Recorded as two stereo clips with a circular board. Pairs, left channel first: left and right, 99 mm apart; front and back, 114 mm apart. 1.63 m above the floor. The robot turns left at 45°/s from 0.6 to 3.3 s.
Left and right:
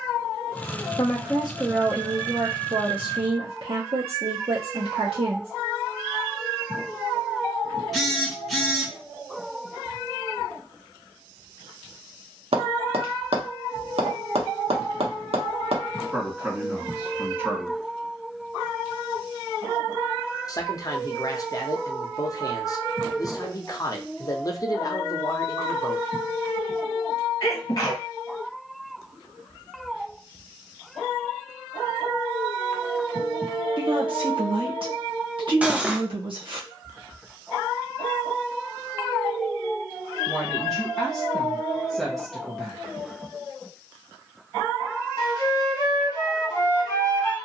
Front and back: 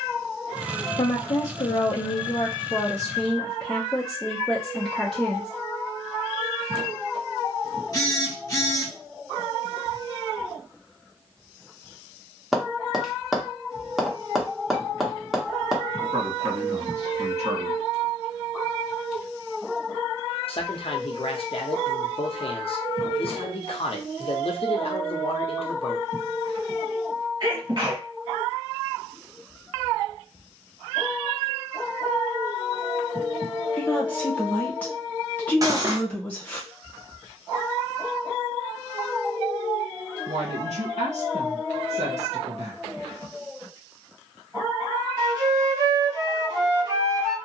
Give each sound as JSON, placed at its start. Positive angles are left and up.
{"t": 1.0, "sound": "a woman speaking", "azimuth_deg": 20, "distance_m": 0.6}
{"t": 7.9, "sound": "a phone buzzing", "azimuth_deg": 5, "distance_m": 1.3}
{"t": 12.5, "sound": "tapping", "azimuth_deg": -90, "distance_m": 0.8}
{"t": 16.1, "sound": "a man speaking", "azimuth_deg": -160, "distance_m": 1.8}
{"t": 20.5, "sound": "a man speaking", "azimuth_deg": 35, "distance_m": 0.7}
{"t": 27.4, "sound": "a sneeze", "azimuth_deg": 135, "distance_m": 1.7}
{"t": 33.8, "sound": "a woman speaking", "azimuth_deg": -75, "distance_m": 1.2}
{"t": 35.6, "sound": "cutlery clinking", "azimuth_deg": -155, "distance_m": 0.8}
{"t": 40.3, "sound": "a woman speaking", "azimuth_deg": 180, "distance_m": 0.7}
{"t": 45.2, "sound": "a flute", "azimuth_deg": 135, "distance_m": 1.8}